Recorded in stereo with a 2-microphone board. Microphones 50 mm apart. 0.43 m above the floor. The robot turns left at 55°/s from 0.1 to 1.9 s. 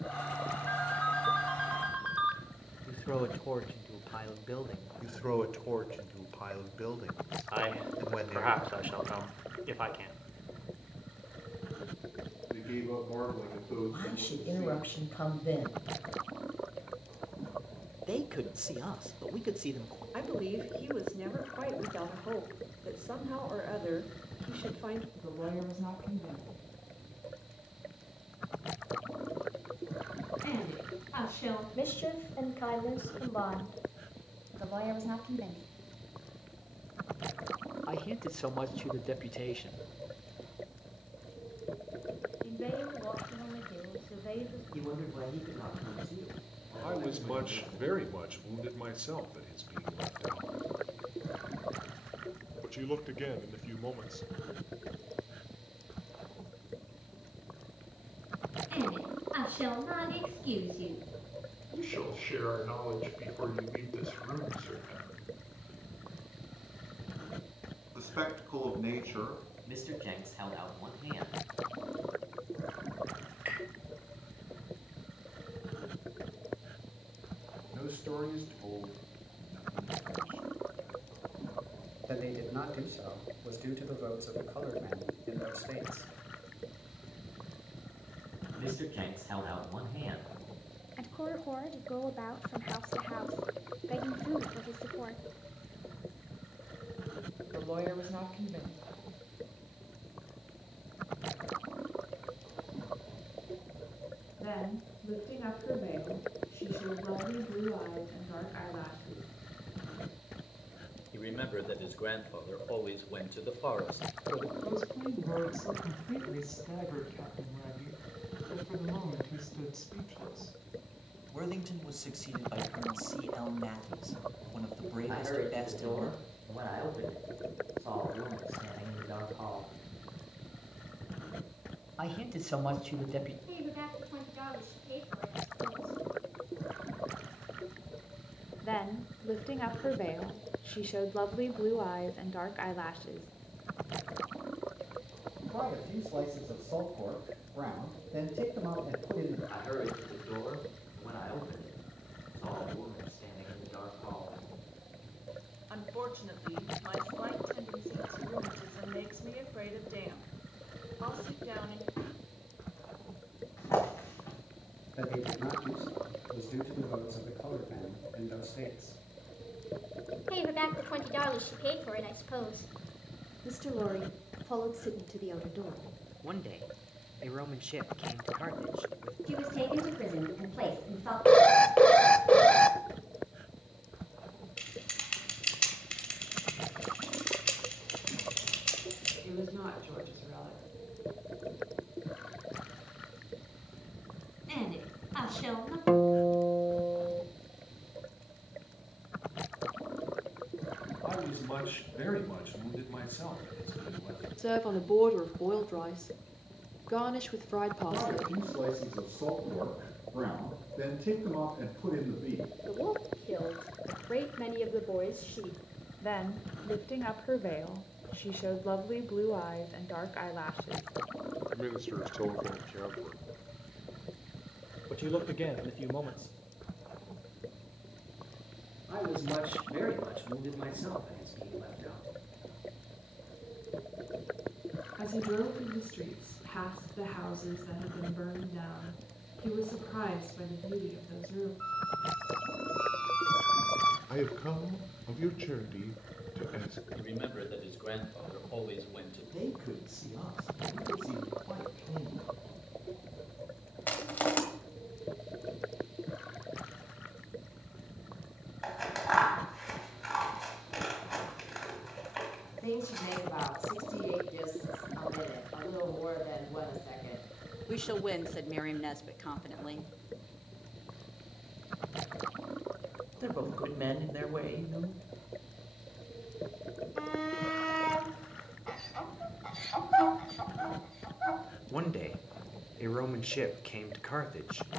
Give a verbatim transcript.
You throw a torch into a pile of buildings. You throw a torch into a pile of buildings. I, and when perhaps I shall come, if I can. They gave up marveling at those. Why should interruption come then? They couldn't see us, but we could see them. I believe he was never quite without a hope that somehow or other he should find. The lawyer was not convinced. Andy, I shall. Mischief and kindness combined. The lawyer was not convinced. I hinted so much to the deputation. In vain, watching on the hill, surveyed the... He wondered why he could not come too. I was much, very much wounded myself at his being left out. But you looked again in a few moments. Annie, I shall not excuse you. You shall share our knowledge before you leave this room, Sir Henry. The spectacle of nature. Mister Jenks held out one hand. No story is told, nothing is finished. That they did not do so was due to the votes of the colored men in those states. Mister Jenks held out one hand. And Korihor did go about from house to house, begging food for his support. The lawyer was not convinced. Then, lifting up her veil, she showed lovely blue eyes and dark eyelashes. He remembered that his grandfather always went to the forest for the... Those plain words so completely staggered Captain Wragge that for the moment he stood speechless. Worthington was succeeded by Colonel C L Matthews, one of the bravest and best in the door, and when I opened it, saw a woman standing in the dark hall. I hinted so much to the deputy. Gave her back the twenty dollars she paid for it, I suppose. Then, lifting up her veil, she showed lovely blue eyes and dark eyelashes. Fry a few slices of salt pork, brown, then take them up and put in the... I hurried to the door, and when I opened it, saw a woman standing in the dark hall. Unfortunately, my slight tendency to rheumatism makes me afraid of damp. I'll sit down and... That they did not do so was due to the votes of the colored men in those states. Pay her back the twenty dollars she paid for it, I suppose. Mister Lorry followed Sidney to the outer door. One day, a Roman ship came to Carthage with... She was taken to prison and placed in South... It was not George's relic. Annie, I shall not... I was much, very much wounded myself at his being left. Serve on a border of boiled rice. Garnish with fried parsley. Fry a few slices of salt pork, brown, then take them up and put in the beef. The wolf killed a great many of the boys' sheep. Then, lifting up her veil, she showed lovely blue eyes and dark eyelashes. The ministers telephoned Catherine. But you looked again in a few moments. I was much, very much wounded myself at his being left out. As he drove through the streets, past the houses that had been burned down, he was surprised by the beauty of those rooms. I have come of your charity to ask... He remembered that his grandfather always went to... They couldn't see us, but we could see them quite plainly. Things should make about sixty-eight discs a minute, a little more than one a second. We shall win, said Miriam Nesbitt confidently. They're both good men in their way, you know. One day, a Roman ship came to Carthage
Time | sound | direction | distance
0.7 | a ringtone | 40° left | 3 m
2.9 | a man speaking | 35° left (ahead or behind) | 0.9 m
5.0 | a man speaking | 10° left (ahead or behind) | 1.4 m
7.5 | a man speaking | 35° right (ahead or behind) | 1.2 m
12.5 | a man speaking | 60° left (ahead or behind) | 7 m
13.9 | a woman speaking | 45° left (ahead or behind) | 2 m
18.1 | a man speaking | 20° right (ahead or behind) | 0.9 m
20.1 | a woman speaking | 25° right (ahead or behind) | 2 m
25.1 | a woman speaking | 25° right (ahead or behind) | 3 m
30.4 | a woman speaking | 65° left (ahead or behind) | 4.5 m
31.8 | a woman speaking | 50° left (ahead or behind) | 1.9 m
34.5 | a woman speaking | 70° right (ahead or behind) | 2 m
37.9 | a man speaking | 15° left (ahead or behind) | 0.8 m
42.4 | a woman speaking | 35° left (ahead or behind) | 1.5 m
44.7 | a man speaking | 10° right (ahead or behind) | 4 m
46.8 | a man speaking | 25° right (ahead or behind) | 1.5 m
52.6 | a man speaking | 5° left (ahead or behind) | 0.8 m
58.7 | a woman speaking | 40° right (ahead or behind) | 5.5 m
61.7 | a man speaking | 15° left (ahead or behind) | 4.5 m
68.0 | a man speaking | 65° right (ahead or behind) | 3.5 m
69.7 | a man speaking | 55° right (ahead or behind) | 3.5 m
73.5 | tapping | 35° right (ahead or behind) | 4 m
77.7 | a man speaking | 35° right (ahead or behind) | 2.5 m
82.1 | a man speaking | 60° right (ahead or behind) | 2.5 m
88.6 | a man speaking | 45° right (ahead or behind) | 4 m
91.0 | a woman speaking | 20° left (ahead or behind) | 0.8 m
97.5 | a woman speaking | 40° right (ahead or behind) | 2.5 m
104.4 | a woman speaking | 65° left (ahead or behind) | 5 m
111.1 | a man speaking | 45° left (ahead or behind) | 1.5 m
114.6 | a woman speaking | 10° left (ahead or behind) | 3.5 m
121.3 | a man speaking | 5° right (ahead or behind) | 1.9 m
125.1 | a man speaking | 65° right (ahead or behind) | 3.5 m
132.0 | a man speaking | 10° right (ahead or behind) | 2 m
133.5 | a woman speaking | 60° right (ahead or behind) | 4 m
138.6 | a woman speaking | 30° left (ahead or behind) | 0.9 m
145.5 | a man speaking | 65° right (ahead or behind) | 1.8 m
149.5 | a man speaking | 50° left (ahead or behind) | 5 m
155.7 | a woman speaking | 50° right (ahead or behind) | 2 m
162.0 | a thud | 75° left (ahead or behind) | 5.5 m
165.0 | a man speaking | 55° left (ahead or behind) | 2.5 m
170.3 | a woman speaking | 35° left (ahead or behind) | 1.4 m
173.4 | a woman speaking | 5° right (ahead or behind) | 1.2 m
176.2 | a man speaking | 20° right (ahead or behind) | 0.9 m
179.3 | a woman speaking | 10° right (ahead or behind) | 4 m
181.2 | an alarm | 25° left (ahead or behind) | 1.0 m
184.6 | typing on a keyboard | 20° left (ahead or behind) | 2 m
189.2 | a woman speaking | 50° right (ahead or behind) | 5.5 m
194.5 | a woman speaking | 5° left (ahead or behind) | 4 m
195.9 | a guitar | 5° right (ahead or behind) | 0.5 m
201.0 | a man speaking | 40° left (ahead or behind) | 3.5 m
204.4 | a woman speaking | 15° left (ahead or behind) | 0.8 m
207.9 | a man speaking | 35° right (ahead or behind) | 5.5 m
212.7 | a woman speaking | 35° left (ahead or behind) | 0.9 m
216.0 | a woman speaking | 45° left (ahead or behind) | 1.1 m
221.5 | a man speaking | 10° right (ahead or behind) | 0.8 m
224.9 | a man speaking | 35° left (ahead or behind) | 0.9 m
228.9 | a man speaking | 30° right (ahead or behind) | 5 m
235.0 | a woman speaking | 30° left (ahead or behind) | 4.5 m
241.6 | a squeak | 20° left (ahead or behind) | 0.6 m
244.1 | a man speaking | 25° left (ahead or behind) | 1.0 m
246.9 | a man speaking | 30° left (ahead or behind) | 2.5 m
249.3 | a man speaking | 15° right (ahead or behind) | 3.5 m
253.9 | crushing | 40° left (ahead or behind) | 1.8 m
258.6 | scissors | centre (ahead or behind) | 2.5 m
262.5 | a woman speaking | 75° left (ahead or behind) | 4 m
267.7 | a woman speaking | 15° left (ahead or behind) | 0.8 m
273.2 | a woman speaking | 55° right (ahead or behind) | 2 m
277.0 | a shout | 10° left (ahead or behind) | 2.5 m
281.7 | a man speaking | 20° left (ahead or behind) | 1.2 m